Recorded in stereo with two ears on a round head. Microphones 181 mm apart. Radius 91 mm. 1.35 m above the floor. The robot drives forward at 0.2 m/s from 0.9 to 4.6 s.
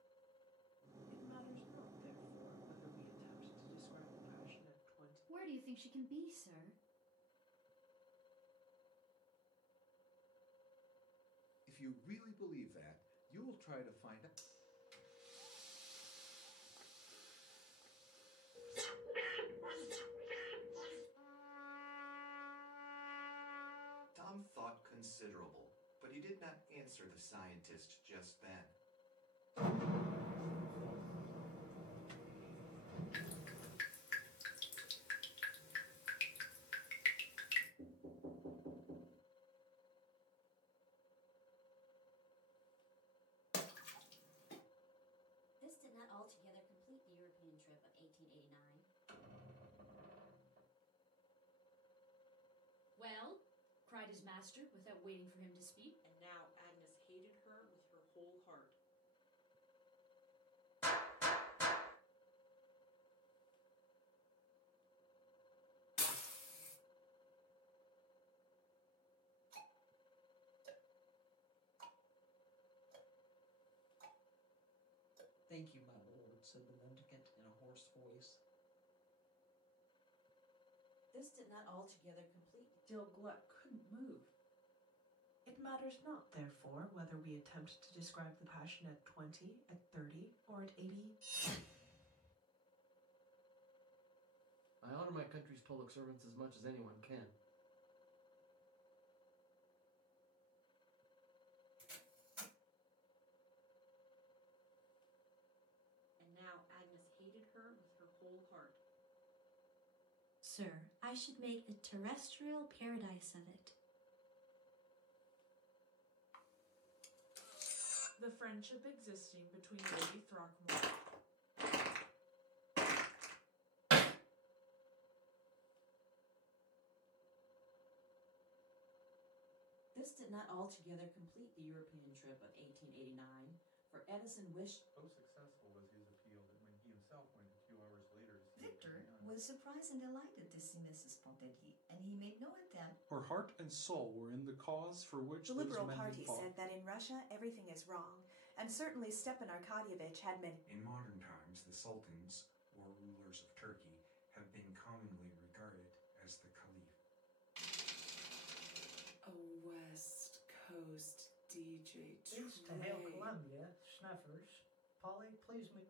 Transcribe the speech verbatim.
It matters not, therefore, whether we attempt to describe the passion at twenty... Where do you think she can be, sir? If you really believe that, you will try to find out... Tom thought considerable, but he did not answer the scientist just then. This did not altogether complete the European trip of eighteen eighty-nine. Well? Cried his master, without waiting for him to speak. And now Agnes hated her with her whole heart. Thank you, my lord, said the mendicant in a hoarse voice. This did not altogether complete. Still Gluck couldn't move. It matters not, therefore, whether we attempt to describe the passion at twenty, at thirty, or at eighty. I honor my country's public servants as much as anyone can. And now Agnes hated her with her whole heart. Sir, I should make a terrestrial paradise of it. The friendship existing between Lady Throckmorton This did not altogether complete the European trip of eighteen eighty-nine, for Edison wished... So successful was his appeal that when he himself went a few hours later to see Victor was surprised and delighted to see Missus Pontellier, and he made no attempt... Her heart and soul were in the cause for which the Liberal Party said that in Russia everything is wrong, and certainly Stepan Arkadyevich had many... In modern times, the sultans, or rulers of Turkey, have been commonly regarded as the Caliph. A West Coast D J Thanks to Hail Columbia, Snuffers. Polly, please me.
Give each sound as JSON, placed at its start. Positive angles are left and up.
{"t": 1.1, "sound": "a woman speaking", "side_deg": 70, "distance_m": 0.9}
{"t": 5.3, "sound": "a woman speaking", "side_deg": -35, "distance_m": 0.5}
{"t": 11.7, "sound": "a man speaking", "side_deg": 50, "distance_m": 0.6}
{"t": 14.4, "sound": "breathing", "side_deg": -5, "distance_m": 0.6}
{"t": 21.2, "sound": "a trumpet", "side_deg": 80, "distance_m": 0.7}
{"t": 24.1, "sound": "a man speaking", "side_deg": -35, "distance_m": 1.4}
{"t": 29.6, "sound": "a door slam", "side_deg": -25, "distance_m": 1.7}
{"t": 33.1, "sound": "dripping", "side_deg": 60, "distance_m": 0.7}
{"t": 37.8, "sound": "knocking", "side_deg": -65, "distance_m": 1.0}
{"t": 43.5, "sound": "a splash", "side_deg": 55, "distance_m": 0.9}
{"t": 45.6, "sound": "a woman speaking", "side_deg": 45, "distance_m": 1.4}
{"t": 49.1, "sound": "a squeak", "side_deg": -45, "distance_m": 1.4}
{"t": 53.0, "sound": "a woman speaking", "side_deg": -20, "distance_m": 1.0}
{"t": 56.0, "sound": "a woman speaking", "side_deg": 30, "distance_m": 0.9}
{"t": 60.8, "sound": "a gunshot", "side_deg": 10, "distance_m": 1.7}
{"t": 66.0, "sound": "dishes clattering", "side_deg": 35, "distance_m": 1.3}
{"t": 69.5, "sound": "ticking", "side_deg": -45, "distance_m": 1.6}
{"t": 75.5, "sound": "a woman speaking", "side_deg": 50, "distance_m": 1.7}
{"t": 81.1, "sound": "a woman speaking", "side_deg": 15, "distance_m": 1.7}
{"t": 82.9, "sound": "a woman speaking", "side_deg": 0, "distance_m": 1.9}
{"t": 85.5, "sound": "a woman speaking", "side_deg": -30, "distance_m": 1.8}
{"t": 91.2, "sound": "a thud", "side_deg": 15, "distance_m": 1.2}
{"t": 94.8, "sound": "a man speaking", "side_deg": -75, "distance_m": 0.5}
{"t": 101.8, "sound": "tape being pulled", "side_deg": -5, "distance_m": 2.5}
{"t": 106.2, "sound": "a woman speaking", "side_deg": -45, "distance_m": 0.8}
{"t": 110.4, "sound": "a woman speaking", "side_deg": -60, "distance_m": 0.8}
{"t": 116.3, "sound": "a camera shutter", "side_deg": 50, "distance_m": 0.5}
{"t": 118.2, "sound": "a woman speaking", "side_deg": -65, "distance_m": 1.0}
{"t": 119.8, "sound": "a crack", "side_deg": -60, "distance_m": 1.1}
{"t": 123.9, "sound": "hammering", "side_deg": -70, "distance_m": 0.6}
{"t": 129.9, "sound": "a woman speaking", "side_deg": -10, "distance_m": 1.7}
{"t": 134.9, "sound": "a man speaking", "side_deg": -10, "distance_m": 2.0}
{"t": 138.6, "sound": "a woman speaking", "side_deg": -70, "distance_m": 1.1}
{"t": 143.1, "sound": "a man speaking", "side_deg": -20, "distance_m": 0.6}
{"t": 145.5, "sound": "a woman speaking", "side_deg": -15, "distance_m": 0.7}
{"t": 150.7, "sound": "a man speaking", "side_deg": 10, "distance_m": 1.8}
{"t": 157.6, "sound": "frying", "side_deg": -30, "distance_m": 1.8}
{"t": 159.2, "sound": "a woman speaking", "side_deg": -10, "distance_m": 1.4}
{"t": 162.3, "sound": "a man speaking", "side_deg": -15, "distance_m": 2.0}